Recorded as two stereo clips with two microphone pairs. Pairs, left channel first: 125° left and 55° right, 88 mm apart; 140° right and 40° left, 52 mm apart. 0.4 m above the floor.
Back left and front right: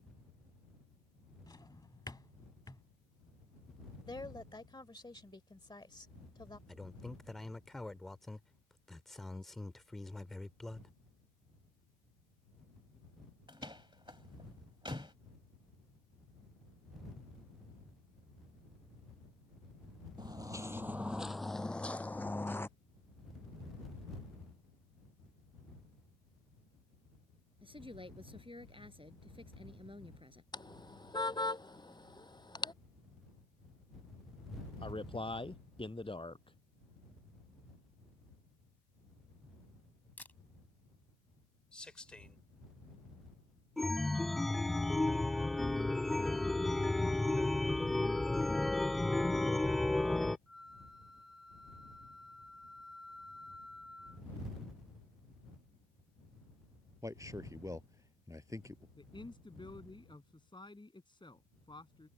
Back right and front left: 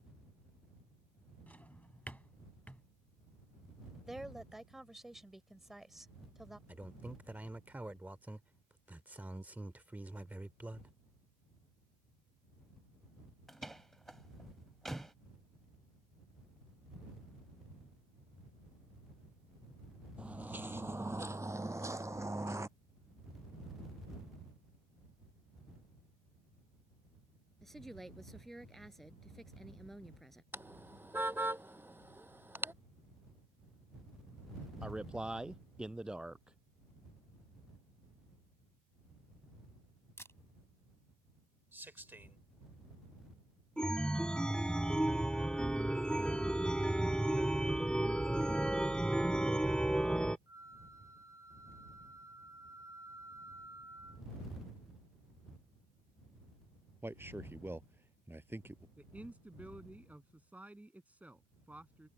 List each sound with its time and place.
1.5 s a drawer: 165° left
4.1 s a woman speaking: 125° left
6.7 s a man speaking: 40° left
13.5 s a door slam: 55° right
20.2 s footsteps: 25° right; by 22.7 s 60° left
27.6 s a woman speaking: 55° right
30.5 s a car horn: 90° left
34.8 s a man speaking: 115° left
40.2 s a camera shutter: 165° right
41.7 s a man speaking: 50° left
43.8 s a chime: 150° right
50.5 s a flute: 30° left
57.0 s a man speaking: straight ahead
59.0 s a man speaking: 100° left